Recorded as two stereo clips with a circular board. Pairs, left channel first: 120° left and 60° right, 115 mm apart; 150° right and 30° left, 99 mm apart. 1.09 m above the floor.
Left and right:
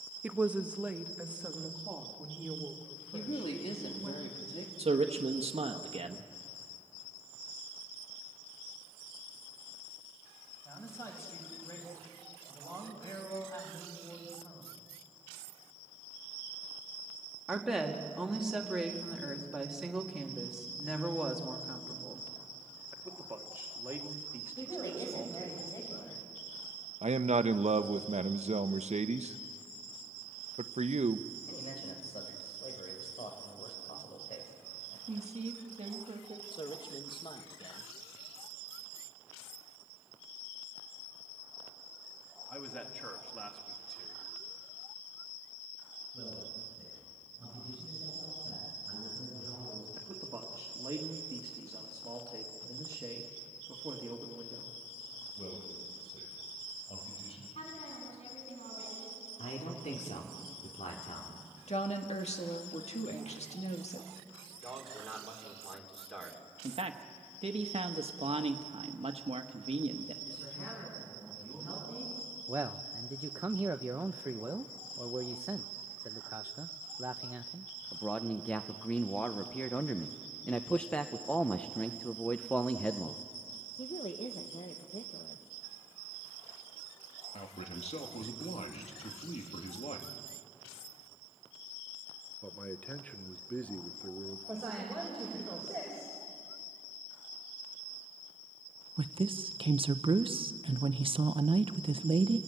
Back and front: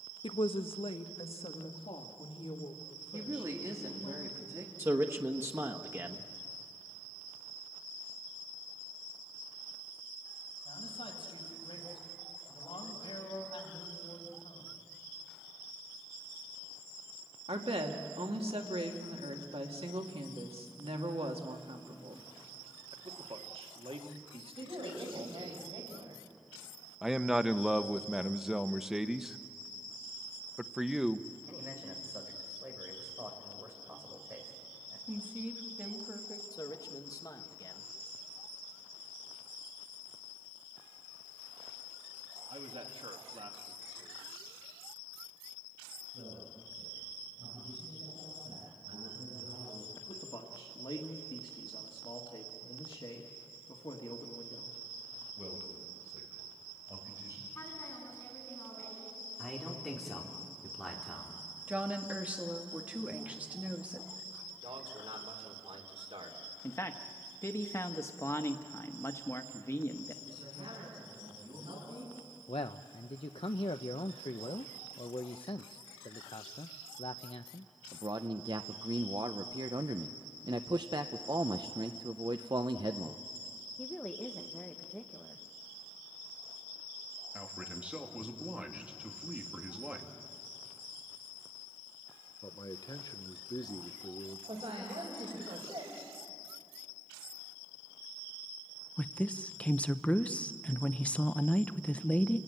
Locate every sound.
0.2 s a woman speaking: 135° right, 0.6 m; by 4.1 s 140° right, 4.5 m
3.1 s a woman speaking: 85° left, 2.5 m
4.8 s a man speaking: 35° right, 1.1 m
10.7 s a man speaking: 175° right, 5 m
17.5 s a woman speaking: 25° left, 2.5 m
22.9 s a man speaking: 10° left, 1.7 m
24.6 s a woman speaking: 60° left, 5 m
27.0 s a man speaking: 55° right, 0.7 m
31.5 s a man speaking: 95° left, 4.5 m
35.1 s a woman speaking: 45° right, 1.6 m
36.5 s a man speaking: 160° left, 1.3 m
42.5 s a man speaking: 35° left, 2 m
46.1 s a man speaking: 15° left, 7 m
50.0 s a man speaking: 120° right, 1.7 m
55.4 s a man speaking: 90° left, 4 m
57.5 s a woman speaking: 140° left, 9.5 m
59.4 s a man speaking: 120° left, 3 m
61.7 s a woman speaking: 105° left, 2 m
64.5 s a man speaking: 30° left, 4 m
66.6 s a man speaking: 85° right, 1.1 m
70.2 s a man speaking: 40° left, 9.5 m
72.5 s a man speaking: 130° right, 0.6 m
77.9 s a man speaking: 45° left, 0.7 m
83.8 s a woman speaking: 130° left, 1.0 m
87.3 s a man speaking: 105° left, 2 m
92.4 s a man speaking: 170° right, 0.7 m
94.5 s a woman speaking: 35° left, 4.5 m
99.0 s a woman speaking: 75° right, 0.6 m